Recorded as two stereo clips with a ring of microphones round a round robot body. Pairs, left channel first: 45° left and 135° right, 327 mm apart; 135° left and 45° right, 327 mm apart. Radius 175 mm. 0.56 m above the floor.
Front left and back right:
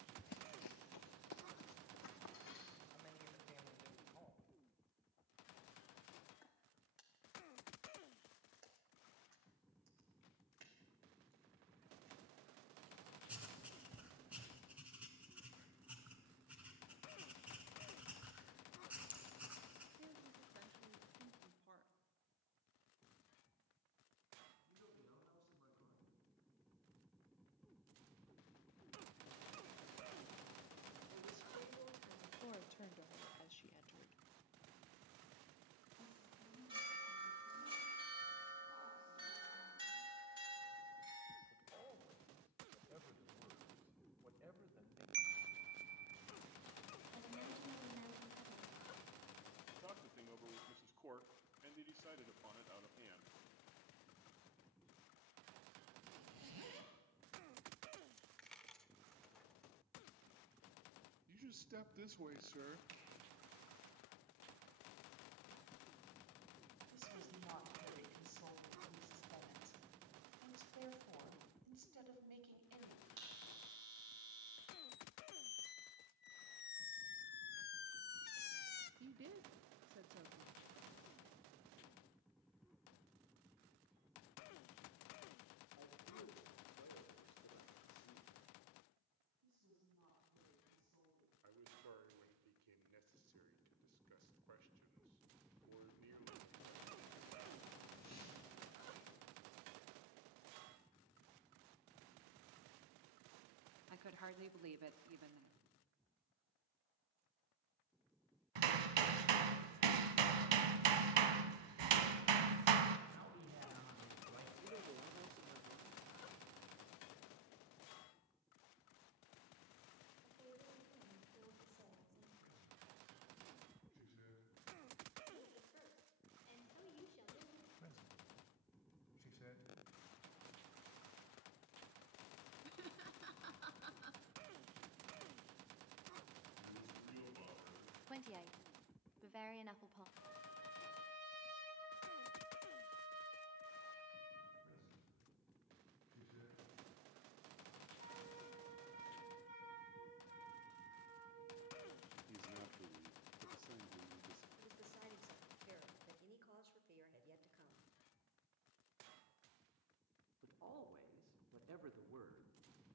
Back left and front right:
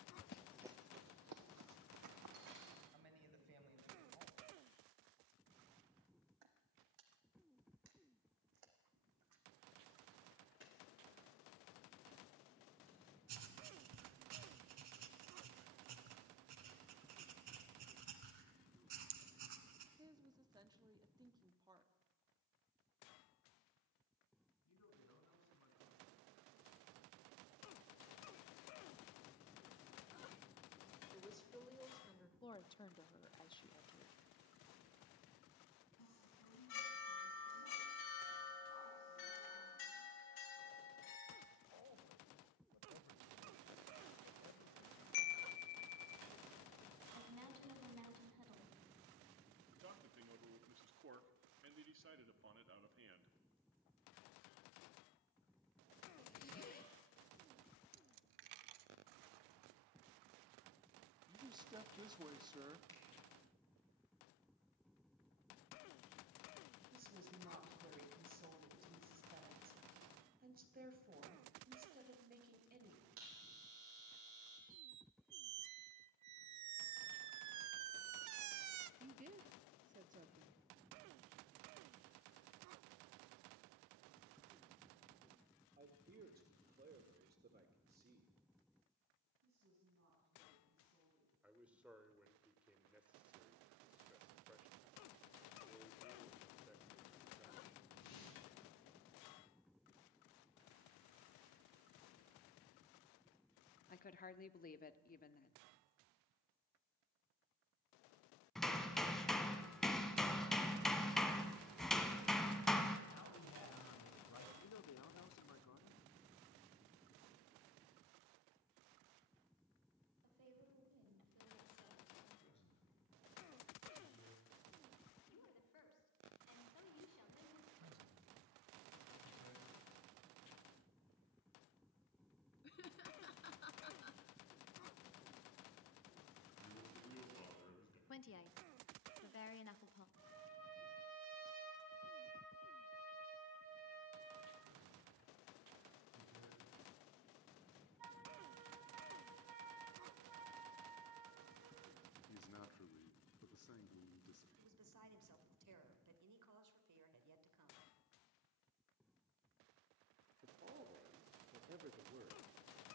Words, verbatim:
Turned to her as she entered. Talked the thing over with Missus Cork, and they decided upon it out of hand. Step this way, sir. This was not very consoling to Missus Banks, and therefore, instead of making any... He did, said Tucky. I fear it's players that I can see. This was not very consoling. I was sorry when it became necessary to discuss questions. There was really no question. I could hardly believe it, even then. Now we had on a right. You know the outhouse in my garden? twenty-eight. Bavarian apple pie. He is naturally of a sanguine disposition. He was beside himself with terror that any cause for fear had yet to come. But always, whatever the word,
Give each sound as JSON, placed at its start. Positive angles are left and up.
{"t": 0.2, "sound": "running footsteps", "azimuth_deg": 110, "distance_m": 0.7}
{"t": 2.9, "sound": "a man speaking", "azimuth_deg": -40, "distance_m": 4.0}
{"t": 6.4, "sound": "footsteps", "azimuth_deg": -40, "distance_m": 2.0}
{"t": 13.3, "sound": "writing", "azimuth_deg": -50, "distance_m": 2.5}
{"t": 20.0, "sound": "a woman speaking", "azimuth_deg": -115, "distance_m": 1.5}
{"t": 24.6, "sound": "a man speaking", "azimuth_deg": 180, "distance_m": 7.0}
{"t": 31.1, "sound": "a woman speaking", "azimuth_deg": -135, "distance_m": 2.5}
{"t": 32.4, "sound": "a woman speaking", "azimuth_deg": 80, "distance_m": 0.8}
{"t": 36.0, "sound": "a chime", "azimuth_deg": 150, "distance_m": 5.5}
{"t": 41.5, "sound": "a man speaking", "azimuth_deg": 140, "distance_m": 2.5}
{"t": 45.1, "sound": "a chime", "azimuth_deg": 165, "distance_m": 1.1}
{"t": 47.1, "sound": "a woman speaking", "azimuth_deg": -70, "distance_m": 4.5}
{"t": 49.7, "sound": "a man speaking", "azimuth_deg": -60, "distance_m": 1.4}
{"t": 56.2, "sound": "a zipper", "azimuth_deg": -160, "distance_m": 3.0}
{"t": 57.9, "sound": "a dropped coin", "azimuth_deg": -45, "distance_m": 0.6}
{"t": 61.3, "sound": "a man speaking", "azimuth_deg": -110, "distance_m": 0.9}
{"t": 62.9, "sound": "a finger snap", "azimuth_deg": -145, "distance_m": 4.0}
{"t": 66.9, "sound": "a woman speaking", "azimuth_deg": -110, "distance_m": 3.5}
{"t": 73.2, "sound": "a bell", "azimuth_deg": -95, "distance_m": 5.0}
{"t": 74.7, "sound": "a squeak", "azimuth_deg": -15, "distance_m": 0.6}
{"t": 79.0, "sound": "a woman speaking", "azimuth_deg": -100, "distance_m": 0.8}
{"t": 85.8, "sound": "a man speaking", "azimuth_deg": 15, "distance_m": 1.7}
{"t": 89.4, "sound": "a woman speaking", "azimuth_deg": -95, "distance_m": 5.0}
{"t": 91.4, "sound": "a man speaking", "azimuth_deg": -130, "distance_m": 2.0}
{"t": 97.8, "sound": "a whoosh", "azimuth_deg": 155, "distance_m": 7.5}
{"t": 103.9, "sound": "a woman speaking", "azimuth_deg": -165, "distance_m": 1.1}
{"t": 108.5, "sound": "hammering", "azimuth_deg": -135, "distance_m": 1.5}
{"t": 113.1, "sound": "a man speaking", "azimuth_deg": 170, "distance_m": 4.0}
{"t": 114.6, "sound": "a man speaking", "azimuth_deg": 165, "distance_m": 1.3}
{"t": 120.2, "sound": "a woman speaking", "azimuth_deg": -55, "distance_m": 4.0}
{"t": 122.4, "sound": "a man speaking", "azimuth_deg": -150, "distance_m": 7.5}
{"t": 125.3, "sound": "a woman speaking", "azimuth_deg": 115, "distance_m": 2.5}
{"t": 127.8, "sound": "a man speaking", "azimuth_deg": -35, "distance_m": 3.0}
{"t": 132.6, "sound": "laughter", "azimuth_deg": 180, "distance_m": 1.1}
{"t": 136.6, "sound": "a man speaking", "azimuth_deg": -150, "distance_m": 5.5}
{"t": 138.1, "sound": "a woman speaking", "azimuth_deg": 140, "distance_m": 0.9}
{"t": 140.2, "sound": "a trumpet", "azimuth_deg": -95, "distance_m": 5.0}
{"t": 144.6, "sound": "a man speaking", "azimuth_deg": -85, "distance_m": 8.5}
{"t": 148.0, "sound": "a flute", "azimuth_deg": -65, "distance_m": 4.5}
{"t": 152.2, "sound": "a man speaking", "azimuth_deg": 165, "distance_m": 1.3}
{"t": 154.6, "sound": "a woman speaking", "azimuth_deg": -75, "distance_m": 2.5}
{"t": 160.4, "sound": "a man speaking", "azimuth_deg": -100, "distance_m": 1.4}